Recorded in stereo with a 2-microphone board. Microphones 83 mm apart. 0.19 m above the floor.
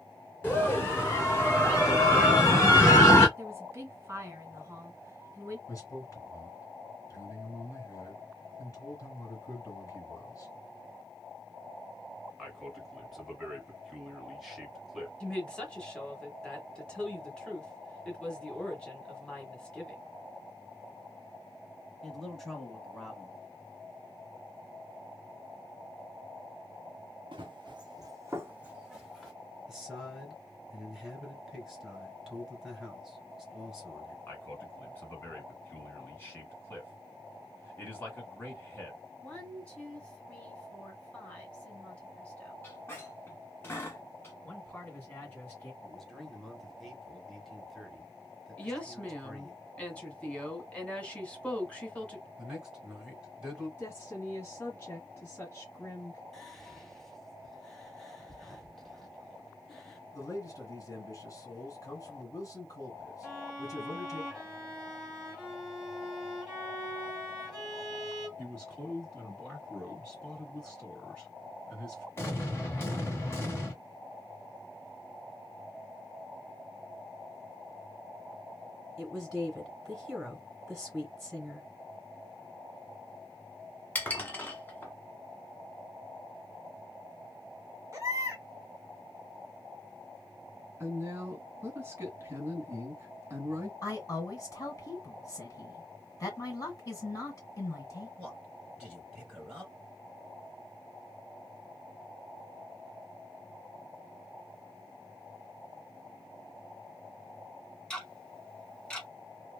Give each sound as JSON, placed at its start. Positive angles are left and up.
{"t": 0.4, "sound": "a scream", "side_deg": 20, "distance_m": 1.6}
{"t": 3.4, "sound": "a woman speaking", "side_deg": -30, "distance_m": 1.5}
{"t": 5.7, "sound": "a man speaking", "side_deg": 45, "distance_m": 1.8}
{"t": 12.4, "sound": "a man speaking", "side_deg": 0, "distance_m": 1.6}
{"t": 15.2, "sound": "a woman speaking", "side_deg": 10, "distance_m": 1.3}
{"t": 22.0, "sound": "a man speaking", "side_deg": 5, "distance_m": 1.0}
{"t": 27.3, "sound": "running footsteps", "side_deg": -80, "distance_m": 0.9}
{"t": 29.7, "sound": "a man speaking", "side_deg": -5, "distance_m": 1.8}
{"t": 34.3, "sound": "a man speaking", "side_deg": 25, "distance_m": 1.6}
{"t": 39.2, "sound": "a woman speaking", "side_deg": 15, "distance_m": 1.6}
{"t": 42.6, "sound": "a squeak", "side_deg": 30, "distance_m": 1.0}
{"t": 44.4, "sound": "a man speaking", "side_deg": 20, "distance_m": 1.8}
{"t": 45.8, "sound": "a man speaking", "side_deg": 0, "distance_m": 1.1}
{"t": 48.6, "sound": "a woman speaking", "side_deg": 15, "distance_m": 1.4}
{"t": 52.4, "sound": "a man speaking", "side_deg": -10, "distance_m": 1.6}
{"t": 53.8, "sound": "a woman speaking", "side_deg": 25, "distance_m": 1.1}
{"t": 56.3, "sound": "whispering", "side_deg": 5, "distance_m": 1.2}
{"t": 60.1, "sound": "a man speaking", "side_deg": 40, "distance_m": 1.8}
{"t": 63.2, "sound": "a violin", "side_deg": -5, "distance_m": 1.4}
{"t": 68.4, "sound": "a man speaking", "side_deg": 10, "distance_m": 1.3}
{"t": 72.2, "sound": "an explosion", "side_deg": 30, "distance_m": 1.6}
{"t": 79.0, "sound": "a woman speaking", "side_deg": 5, "distance_m": 1.2}
{"t": 84.0, "sound": "dishes clattering", "side_deg": 20, "distance_m": 1.1}
{"t": 87.9, "sound": "a baby crying", "side_deg": -35, "distance_m": 1.3}
{"t": 90.8, "sound": "a woman speaking", "side_deg": -30, "distance_m": 1.2}
{"t": 93.8, "sound": "a woman speaking", "side_deg": 40, "distance_m": 2.0}
{"t": 98.2, "sound": "a man speaking", "side_deg": -10, "distance_m": 1.1}
{"t": 107.9, "sound": "ticking", "side_deg": 10, "distance_m": 0.8}